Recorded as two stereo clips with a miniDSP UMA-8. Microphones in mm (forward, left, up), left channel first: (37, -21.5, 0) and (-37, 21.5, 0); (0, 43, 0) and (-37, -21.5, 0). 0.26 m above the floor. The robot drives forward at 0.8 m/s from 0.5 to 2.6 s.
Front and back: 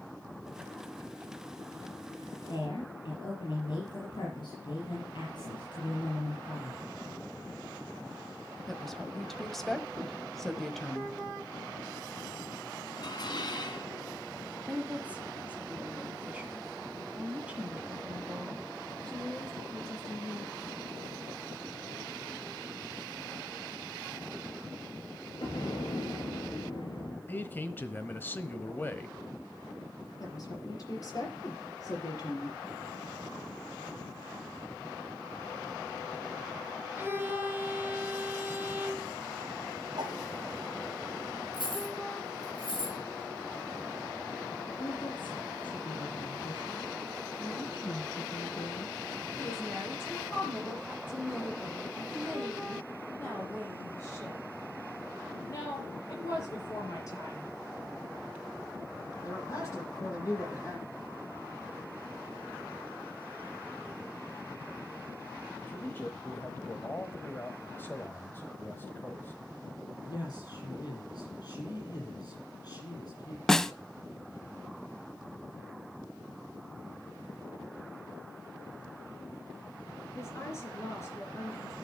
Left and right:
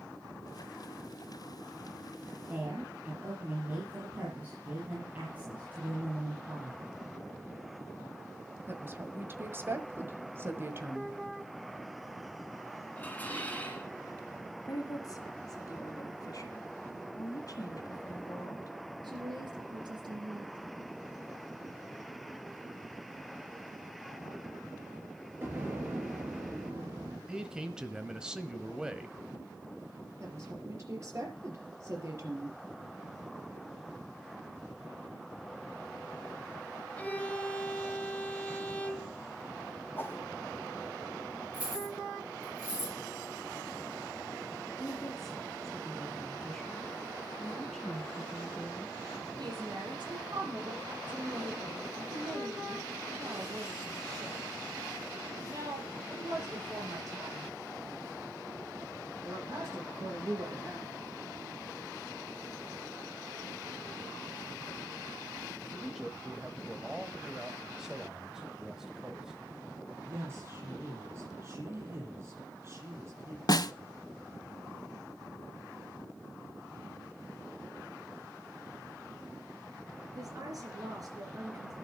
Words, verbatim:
There, an opening made for the purpose gave them access to the aluminum column. That was what we to be expected, said the attorney. And that's Aid came to them in a singular way. That was what we to be expected, said the attorney. Before my time. Well, a pastor before I knew what had happened. In Egypt, we have to go all the way out to the salons on the west coast. Yes, she is. She is. She is. His eyes have lost their uncontrolled.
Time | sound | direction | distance
2.5 | a woman speaking | 55° right | 5.5 m
8.7 | a woman speaking | 115° right | 1.4 m
13.0 | dishes clattering | 5° right | 2.0 m
14.7 | a woman speaking | 80° left | 2 m
19.0 | a woman speaking | 105° right | 7.5 m
25.4 | an explosion | 60° right | 4.5 m
27.3 | a man speaking | 55° right | 1.1 m
30.2 | a woman speaking | 75° right | 5 m
37.0 | a violin | 110° left | 1.7 m
40.0 | a whoosh | 120° left | 1.9 m
41.5 | keys jangling | 45° right | 3.5 m
44.8 | a woman speaking | 25° right | 2.5 m
49.4 | a woman speaking | 95° right | 7.5 m
55.5 | a woman speaking | 80° right | 7 m
59.2 | a man speaking | 80° right | 8 m
65.7 | a man speaking | 45° right | 1.2 m
70.0 | a woman speaking | 65° right | 7.5 m
73.5 | a snare drum | 55° left | 0.5 m
80.2 | a woman speaking | 85° right | 4.5 m